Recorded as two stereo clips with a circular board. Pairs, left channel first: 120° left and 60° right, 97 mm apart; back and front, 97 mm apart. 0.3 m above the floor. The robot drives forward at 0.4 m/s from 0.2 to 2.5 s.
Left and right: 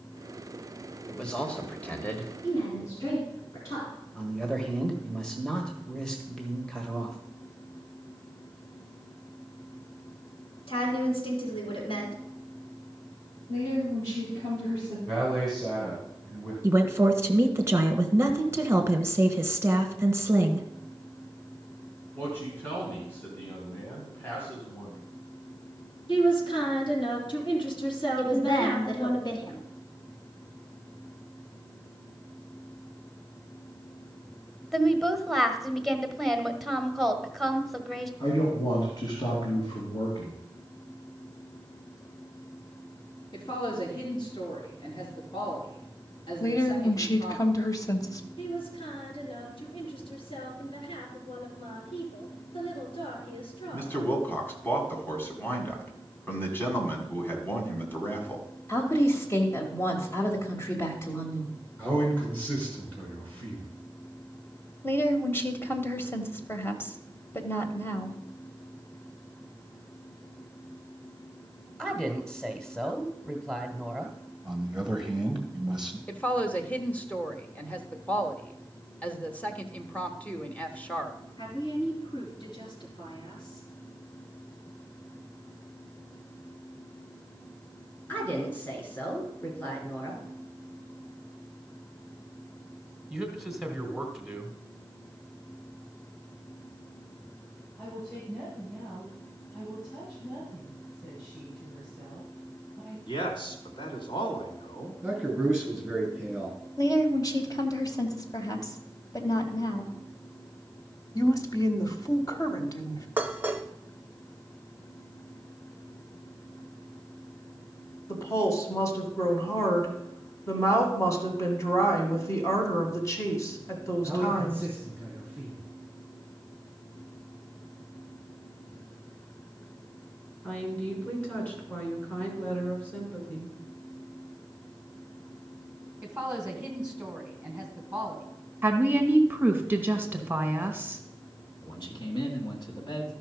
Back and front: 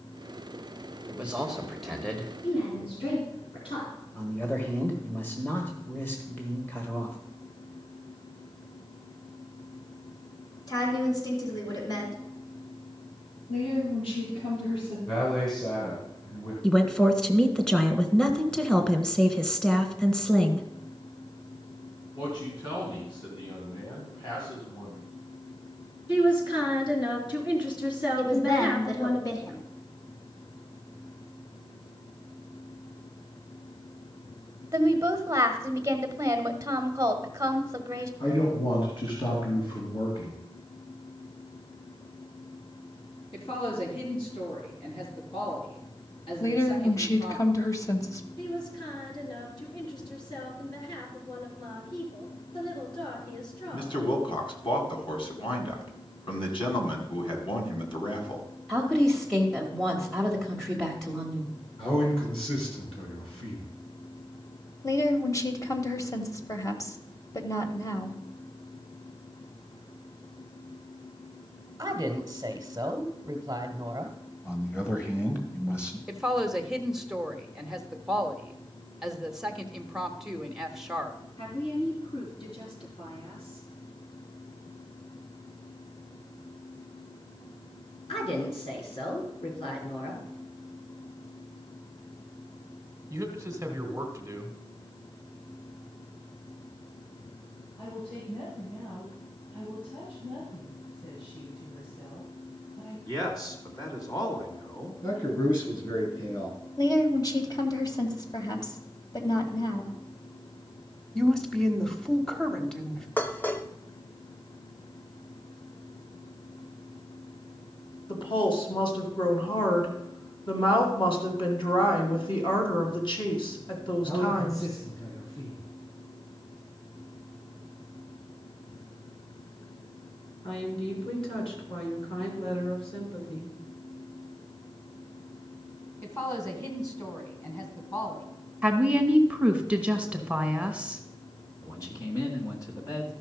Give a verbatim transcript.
It was also pretended. Be mad and straight, or tough. On the other hand, you must not risk being cut off. Tad knew instinctively what it meant. Later, when she had come to her son, Valet sat up. He went forth to meet the giant with nothing to help him save his staff and sling. What you tell me, said the young man, passes wonder. She was kind enough to interest herself in the It was them that helped bit him. Then we both laughed and began to plan what Tom called a conflagration. I don't want to stop you from working. It follows a hidden story and has the quality. As Later, when she had come to her senses, she was kind enough to interest herself in behalf of one of my people, the little darky Estrada. Mister Wilcox bought the horse at Wyandotte from the gentleman who had won him at the raffle. How could he escape at once out of the country back to London? How inconsistent are your feelings? Later, when she had come to her senses, perhaps, but not now. I didn't say so, replied Nora. On the other hand, you must... It follows a hidden story and has the quality, as the second impromptu in F sharp. Have we any proof to justify us? I didn't say so, replied Nora. You hypnotists have your work to do. I will take nothing out. I will touch nothing, said she to herself. I... Yes, but that is all I know. Doctor Bruce was very pale. Later, when she had come to her senses, perhaps, but not now. You must be in the full current and... The pulse must have grown hard. The mouth must have been dry with the ardor of the chase at those How times. Consistent are your feet? I am deeply touched by your kind letter of sympathy. It follows a hidden story and has the quality. Had we any proof to justify us? When she came in and went to the bed,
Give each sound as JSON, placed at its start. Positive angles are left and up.
{"t": 1.1, "sound": "a man speaking", "azimuth_deg": 50, "distance_m": 1.2}
{"t": 2.4, "sound": "a woman speaking", "azimuth_deg": 175, "distance_m": 3.5}
{"t": 4.2, "sound": "a man speaking", "azimuth_deg": -170, "distance_m": 1.4}
{"t": 10.7, "sound": "a woman speaking", "azimuth_deg": 135, "distance_m": 3.0}
{"t": 13.5, "sound": "a woman speaking", "azimuth_deg": 180, "distance_m": 4.5}
{"t": 15.1, "sound": "a man speaking", "azimuth_deg": -155, "distance_m": 2.0}
{"t": 16.6, "sound": "a woman speaking", "azimuth_deg": -100, "distance_m": 1.2}
{"t": 22.1, "sound": "a man speaking", "azimuth_deg": -175, "distance_m": 2.5}
{"t": 26.1, "sound": "a woman speaking", "azimuth_deg": 150, "distance_m": 3.0}
{"t": 28.2, "sound": "a woman speaking", "azimuth_deg": 140, "distance_m": 2.0}
{"t": 34.7, "sound": "a woman speaking", "azimuth_deg": 35, "distance_m": 1.1}
{"t": 38.2, "sound": "a man speaking", "azimuth_deg": 160, "distance_m": 2.0}
{"t": 43.3, "sound": "a woman speaking", "azimuth_deg": 155, "distance_m": 4.5}
{"t": 46.4, "sound": "a woman speaking", "azimuth_deg": 145, "distance_m": 1.2}
{"t": 48.4, "sound": "a woman speaking", "azimuth_deg": 140, "distance_m": 4.0}
{"t": 53.7, "sound": "a man speaking", "azimuth_deg": -175, "distance_m": 2.0}
{"t": 58.7, "sound": "a woman speaking", "azimuth_deg": 95, "distance_m": 1.1}
{"t": 61.8, "sound": "a man speaking", "azimuth_deg": -165, "distance_m": 4.5}
{"t": 64.8, "sound": "a woman speaking", "azimuth_deg": 170, "distance_m": 1.0}
{"t": 71.8, "sound": "a woman speaking", "azimuth_deg": 40, "distance_m": 1.2}
{"t": 74.5, "sound": "a man speaking", "azimuth_deg": -135, "distance_m": 1.4}
{"t": 76.1, "sound": "a woman speaking", "azimuth_deg": 80, "distance_m": 0.9}
{"t": 81.4, "sound": "a woman speaking", "azimuth_deg": 155, "distance_m": 5.0}
{"t": 88.1, "sound": "a woman speaking", "azimuth_deg": -170, "distance_m": 3.5}
{"t": 93.1, "sound": "a man speaking", "azimuth_deg": 25, "distance_m": 1.3}
{"t": 97.8, "sound": "a woman speaking", "azimuth_deg": -155, "distance_m": 5.5}
{"t": 103.1, "sound": "a man speaking", "azimuth_deg": 135, "distance_m": 2.0}
{"t": 105.0, "sound": "a man speaking", "azimuth_deg": -140, "distance_m": 4.5}
{"t": 106.8, "sound": "a woman speaking", "azimuth_deg": 155, "distance_m": 1.5}
{"t": 111.2, "sound": "a woman speaking", "azimuth_deg": 100, "distance_m": 1.2}
{"t": 113.2, "sound": "dishes clattering", "azimuth_deg": -120, "distance_m": 0.7}
{"t": 118.1, "sound": "a woman speaking", "azimuth_deg": 175, "distance_m": 2.0}
{"t": 124.0, "sound": "a man speaking", "azimuth_deg": -130, "distance_m": 5.0}
{"t": 130.4, "sound": "a woman speaking", "azimuth_deg": -165, "distance_m": 3.5}
{"t": 136.0, "sound": "a woman speaking", "azimuth_deg": -135, "distance_m": 2.0}
{"t": 138.6, "sound": "a woman speaking", "azimuth_deg": -50, "distance_m": 1.0}
{"t": 141.6, "sound": "a man speaking", "azimuth_deg": 135, "distance_m": 1.8}